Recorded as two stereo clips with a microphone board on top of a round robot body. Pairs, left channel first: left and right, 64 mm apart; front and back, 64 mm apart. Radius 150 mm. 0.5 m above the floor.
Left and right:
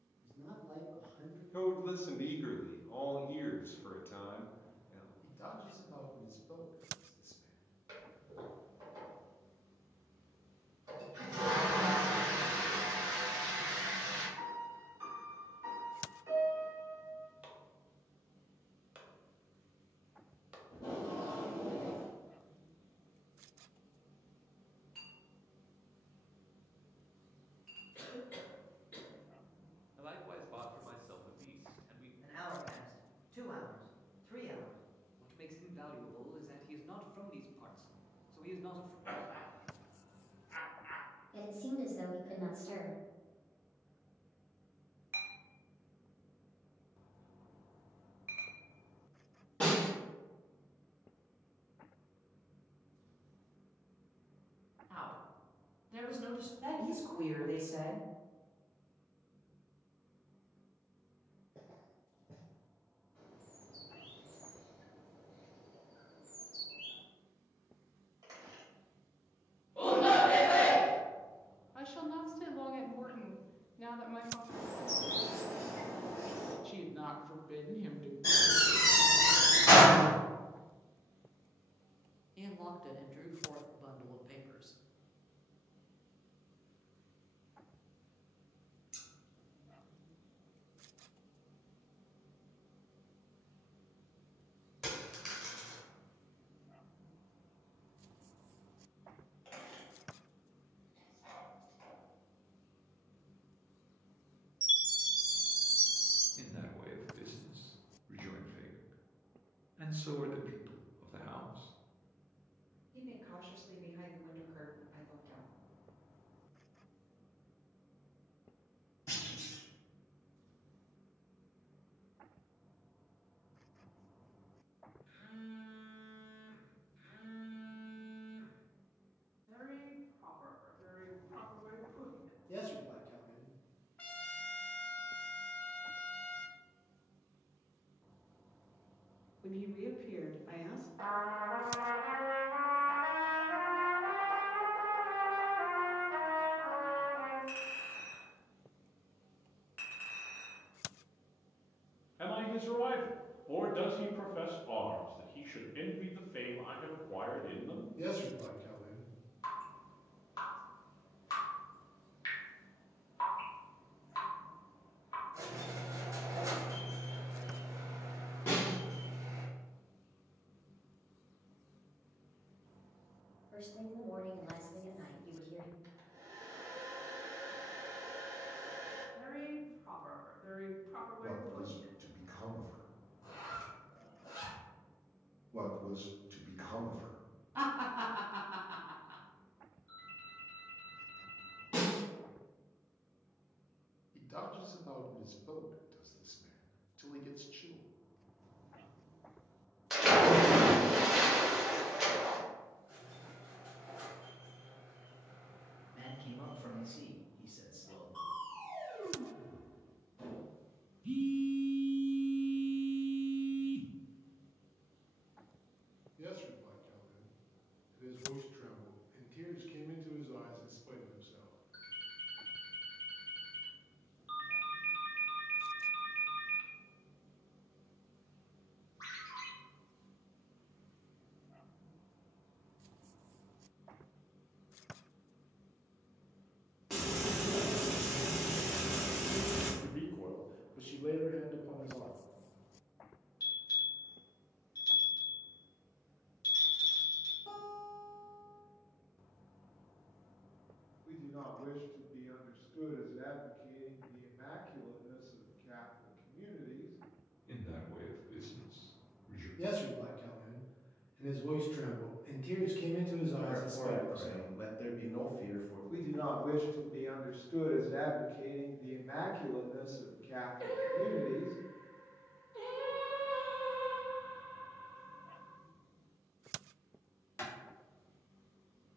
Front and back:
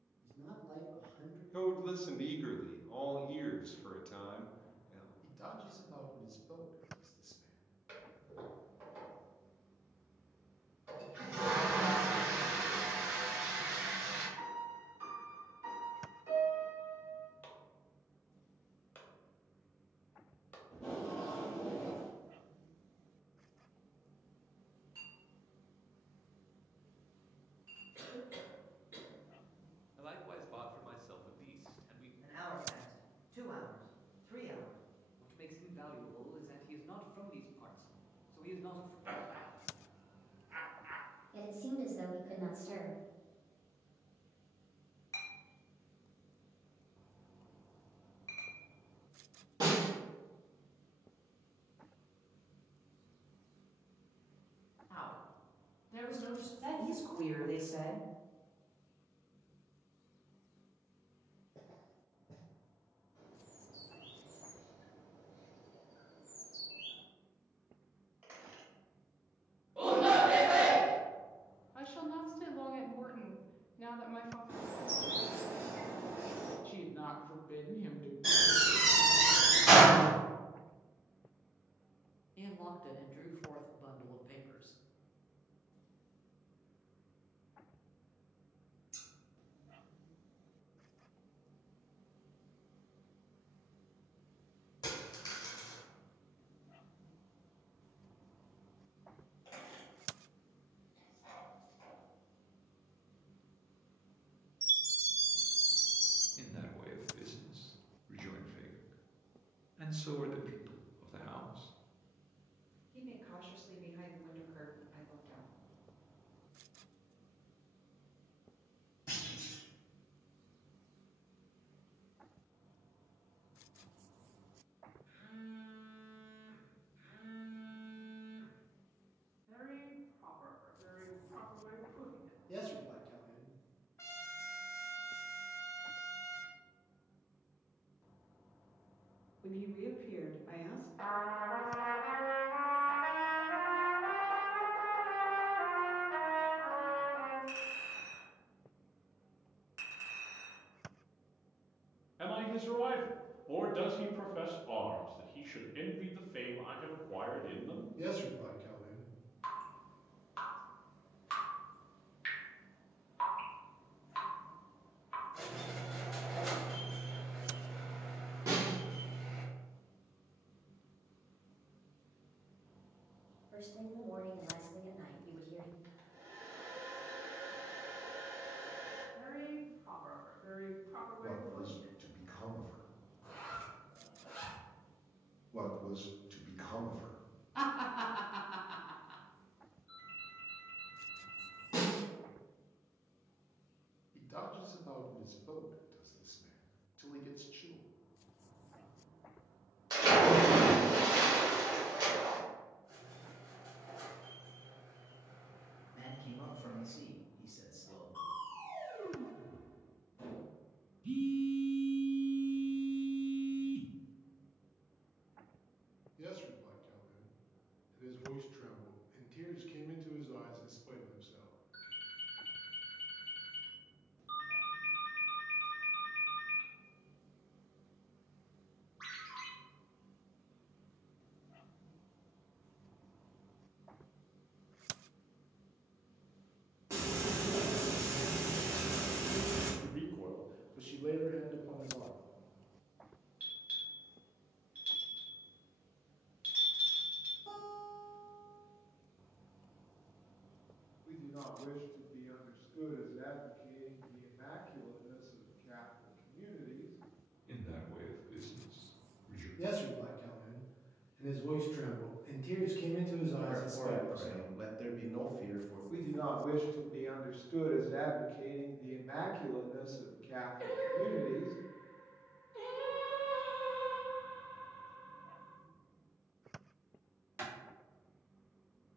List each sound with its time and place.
0.2 s a man speaking: 140° right, 1.3 m
1.5 s a man speaking: 70° left, 0.8 m
5.2 s a man speaking: 85° left, 0.9 m
7.9 s a toilet flushing: 115° right, 1.0 m
14.4 s a piano: 135° right, 0.9 m
17.4 s chopping: 35° right, 0.9 m
20.7 s tape being pulled: 80° left, 0.5 m
24.9 s a clink: straight behind, 1.9 m
27.9 s a cough: 145° left, 1.7 m
30.0 s a man speaking: 115° right, 0.7 m
32.2 s a man speaking: 160° left, 1.1 m
35.2 s a man speaking: 25° left, 0.9 m
39.0 s laughter: 135° left, 1.0 m
41.3 s a woman speaking: 145° left, 1.4 m
45.1 s a clink: 35° right, 0.6 m
49.6 s a snare drum: 165° left, 1.6 m
54.9 s a woman speaking: 20° right, 1.0 m
56.6 s a woman speaking: 135° right, 1.5 m
61.5 s footsteps: 25° right, 0.5 m
63.1 s a bird: 30° left, 1.8 m
68.2 s a squeak: 120° right, 1.1 m
69.8 s a shout: 125° left, 0.7 m
71.8 s a woman speaking: 35° left, 0.7 m
74.5 s a bird: 125° left, 1.9 m
76.6 s a woman speaking: 5° right, 0.8 m
78.2 s a door slam: 95° left, 1.7 m
82.4 s a woman speaking: 10° right, 0.8 m
88.9 s scissors: 165° right, 0.9 m
94.8 s a dropped coin: 5° left, 0.7 m
99.5 s a squeak: 20° left, 1.1 m
104.6 s a chime: 160° right, 1.2 m
106.4 s a man speaking: 110° right, 0.7 m
112.9 s a woman speaking: 120° right, 1.1 m
119.1 s a clunk: 50° left, 1.0 m
125.1 s a phone buzzing: 175° left, 1.4 m
129.5 s a woman speaking: 140° right, 1.2 m
132.5 s a man speaking: 75° left, 0.9 m
134.0 s a trumpet: 30° left, 0.6 m
139.4 s a woman speaking: 20° left, 1.0 m
141.0 s a trumpet: 90° right, 0.8 m
147.5 s a clink: 145° left, 1.2 m
152.2 s a man speaking: 95° left, 0.8 m
158.0 s a man speaking: 135° left, 1.5 m
159.4 s dripping: 80° left, 0.9 m
165.3 s a squeak: 90° right, 0.9 m
168.5 s a snare drum: 145° left, 1.3 m
173.5 s a woman speaking: 155° left, 1.4 m
175.8 s a hair dryer: 130° right, 0.7 m
179.2 s a woman speaking: straight behind, 1.3 m
181.2 s a man speaking: 80° right, 0.8 m
183.2 s a zipper: 70° left, 0.6 m
185.5 s a man speaking: 110° right, 1.1 m
187.6 s laughter: 85° right, 1.2 m
189.9 s a ringtone: 150° left, 1.1 m
191.7 s a snare drum: 30° left, 1.7 m
194.1 s a man speaking: 40° left, 0.8 m
199.9 s a splash: 175° right, 0.9 m
202.9 s a squeak: 160° right, 1.2 m
205.9 s a man speaking: 25° left, 1.0 m
208.1 s crushing: 25° left, 1.3 m
211.0 s a phone buzzing: 135° right, 0.7 m
216.2 s a man speaking: 115° right, 0.9 m
221.7 s a ringtone: 70° left, 1.3 m
224.3 s a ringtone: 155° right, 1.0 m
229.0 s a ringtone: 85° left, 1.1 m
236.9 s frying: straight behind, 1.6 m
239.8 s a man speaking: 130° left, 0.7 m
243.4 s a bell: 110° left, 0.7 m
247.5 s a guitar: 25° left, 0.9 m
251.0 s a man speaking: 25° left, 1.2 m
257.5 s a man speaking: 100° left, 1.6 m
259.6 s a man speaking: 35° left, 0.8 m
263.4 s a man speaking: 95° left, 0.9 m
265.9 s a man speaking: 65° left, 1.4 m
270.6 s singing: 80° left, 1.7 m
277.4 s a clap: 135° left, 1.1 m